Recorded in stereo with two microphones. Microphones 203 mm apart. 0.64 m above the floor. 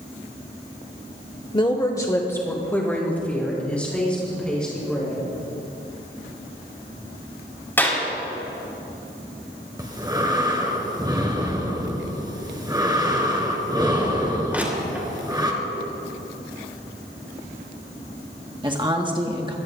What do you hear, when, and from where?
1.5 s a woman speaking: 25° left (ahead or behind), 1.1 m; by 5.2 s 5° left (ahead or behind), 6 m
7.8 s a clap: 10° left (ahead or behind), 4 m
9.8 s breathing: 20° right (ahead or behind), 2 m
14.5 s crushing: 10° right (ahead or behind), 3 m
18.6 s a woman speaking: 20° right (ahead or behind), 1.1 m